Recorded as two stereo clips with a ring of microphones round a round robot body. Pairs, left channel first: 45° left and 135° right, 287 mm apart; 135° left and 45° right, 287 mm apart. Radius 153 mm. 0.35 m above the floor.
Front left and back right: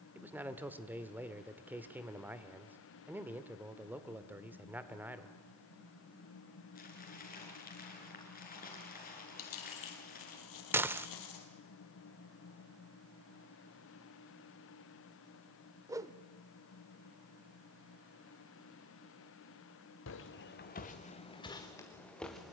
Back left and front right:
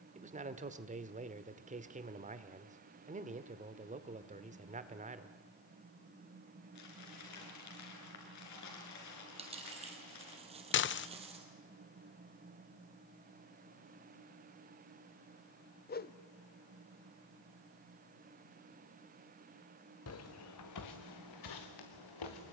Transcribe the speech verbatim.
It was not until some days later that the case came into my hands, and in the interval, the local authorities had not been idle.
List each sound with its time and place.
0.1 s a man speaking: 60° right, 1.4 m
6.8 s crumpling: 105° left, 5.5 m
9.4 s a dropped coin: 25° left, 3 m
10.7 s dishes clattering: 145° left, 0.6 m
15.9 s a whoosh: 155° left, 1.0 m
20.1 s footsteps: 90° left, 2.5 m; by 22.5 s 135° left, 3 m